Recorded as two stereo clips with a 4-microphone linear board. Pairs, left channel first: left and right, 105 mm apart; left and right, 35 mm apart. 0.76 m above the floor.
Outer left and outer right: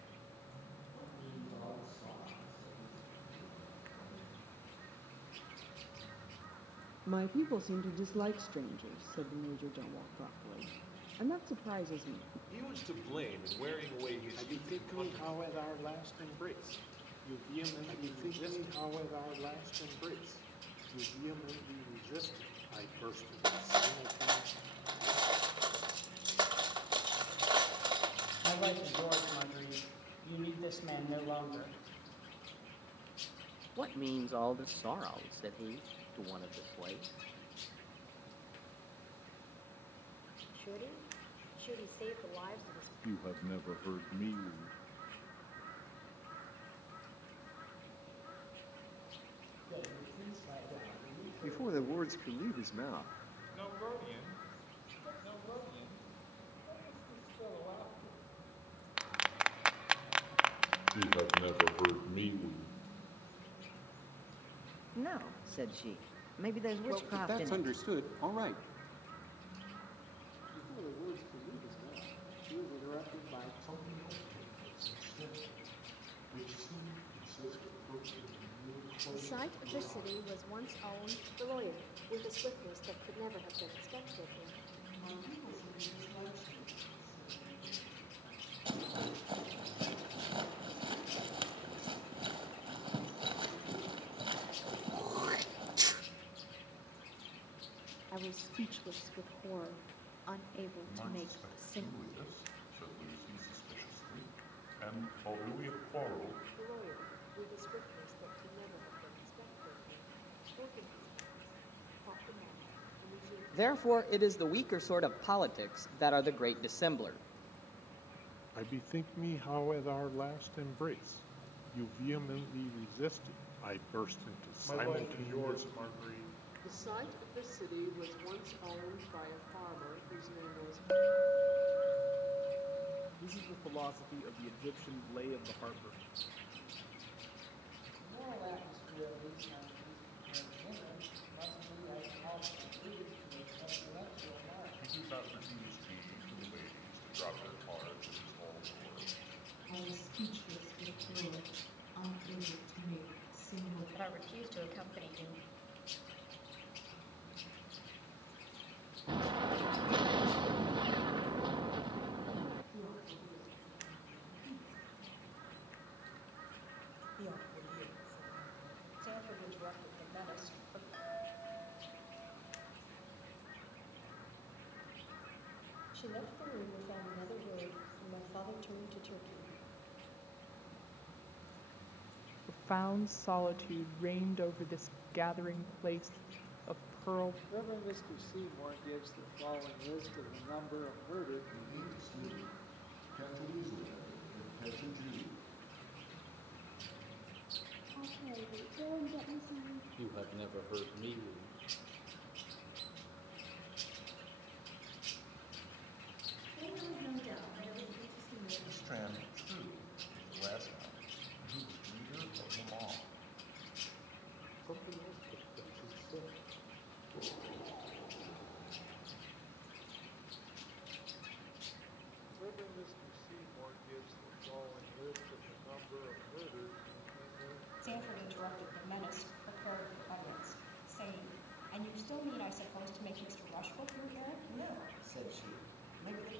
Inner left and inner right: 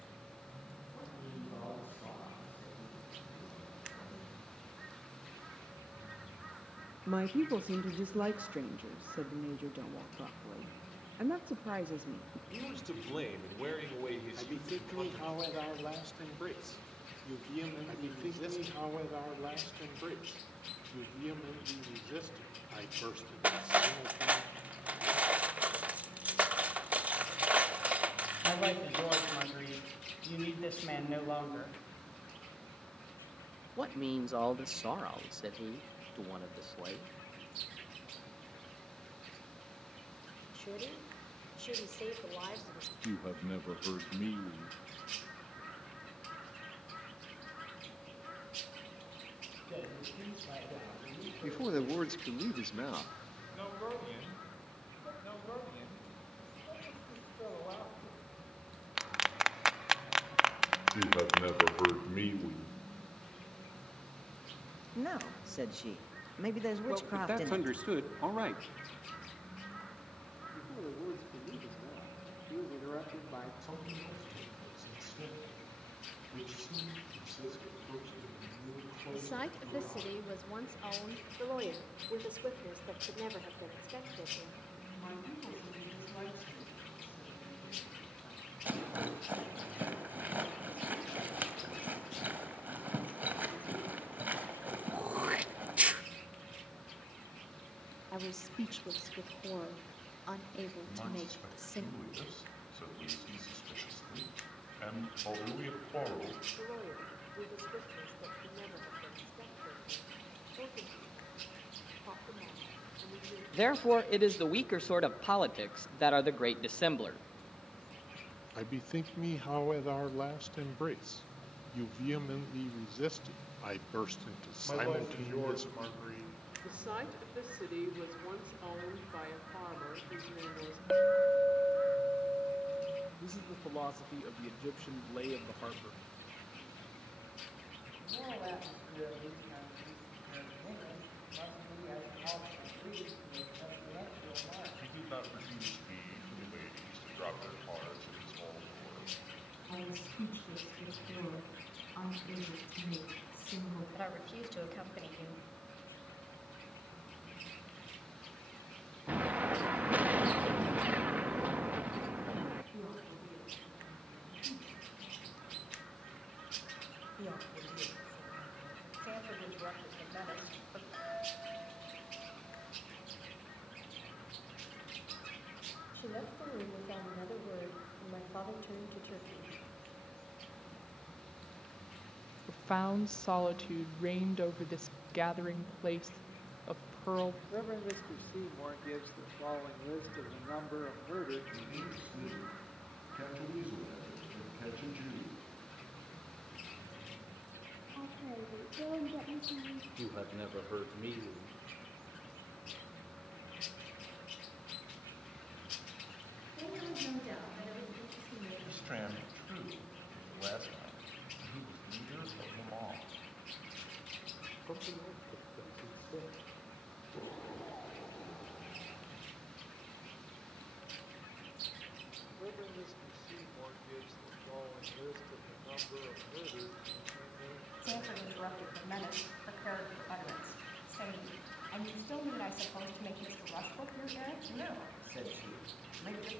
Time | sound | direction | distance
0.9 | a man speaking | 85° left | 7.5 m
7.1 | a woman speaking | 50° right (ahead or behind) | 0.7 m
12.5 | a man speaking | 5° left (ahead or behind) | 3.5 m
14.4 | a man speaking | 10° left (ahead or behind) | 2 m
17.9 | a man speaking | 30° right (ahead or behind) | 2.5 m
23.4 | cutlery clinking | 45° right (ahead or behind) | 0.8 m
28.4 | a man speaking | 45° left (ahead or behind) | 4 m
33.8 | a man speaking | 15° right (ahead or behind) | 0.7 m
40.5 | a woman speaking | 15° left (ahead or behind) | 2.5 m
43.0 | a man speaking | 20° left (ahead or behind) | 0.6 m
49.7 | a man speaking | 40° right (ahead or behind) | 4.5 m
51.4 | a man speaking | 25° left (ahead or behind) | 0.9 m
53.5 | a man speaking | centre (ahead or behind) | 4 m
55.2 | a man speaking | 70° left (ahead or behind) | 3.5 m
59.0 | a clap | 10° right (ahead or behind) | 0.6 m
60.9 | a man speaking | 70° left (ahead or behind) | 2 m
65.0 | a man speaking | 10° right (ahead or behind) | 0.9 m
66.9 | a man speaking | 40° right (ahead or behind) | 1.3 m
70.5 | a man speaking | 50° left (ahead or behind) | 2 m
73.6 | a man speaking | 10° right (ahead or behind) | 5.5 m
79.1 | a woman speaking | 35° left (ahead or behind) | 1.2 m
81.4 | a woman speaking | 40° right (ahead or behind) | 2 m
85.0 | a woman speaking | 80° left | 6 m
88.7 | a rattle | 55° right (ahead or behind) | 2.5 m
94.9 | throat clearing | 40° right (ahead or behind) | 0.7 m
98.1 | a woman speaking | 10° left (ahead or behind) | 1.7 m
100.9 | a man speaking | 25° left (ahead or behind) | 4.5 m
106.6 | a woman speaking | 80° right | 2.5 m
113.5 | a man speaking | 30° left (ahead or behind) | 0.6 m
118.5 | a man speaking | 20° left (ahead or behind) | 0.5 m
124.6 | a man speaking | 20° left (ahead or behind) | 3.5 m
126.6 | a woman speaking | 40° right (ahead or behind) | 2.5 m
130.9 | a clink | 20° left (ahead or behind) | 0.6 m
133.2 | a man speaking | 20° left (ahead or behind) | 0.7 m
138.0 | a man speaking | 45° right (ahead or behind) | 5.5 m
144.8 | a man speaking | 25° left (ahead or behind) | 3 m
149.7 | a woman speaking | 80° left | 7 m
153.9 | a woman speaking | 5° left (ahead or behind) | 3.5 m
159.1 | an explosion | 50° right (ahead or behind) | 0.5 m
162.7 | a woman speaking | 45° right (ahead or behind) | 7.5 m
167.2 | a woman speaking | 80° right | 3.5 m
169.0 | a woman speaking | 50° right (ahead or behind) | 4.5 m
170.9 | a chime | 15° left (ahead or behind) | 4 m
175.9 | a woman speaking | 80° left | 3.5 m
182.5 | a woman speaking | 25° left (ahead or behind) | 0.6 m
187.5 | a man speaking | 50° left (ahead or behind) | 1.8 m
191.5 | a man speaking | 40° right (ahead or behind) | 5.5 m
197.9 | a woman speaking | 55° right (ahead or behind) | 2.0 m
200.0 | a man speaking | 60° right (ahead or behind) | 1.9 m
206.6 | a woman speaking | 30° right (ahead or behind) | 10 m
208.7 | a man speaking | 35° right (ahead or behind) | 3.5 m
214.6 | a man speaking | 45° left (ahead or behind) | 2.5 m
217.1 | an explosion | 65° left (ahead or behind) | 1.9 m
222.4 | a man speaking | 10° right (ahead or behind) | 2 m
227.8 | a woman speaking | 80° left | 5 m
234.5 | a man speaking | 80° right | 5 m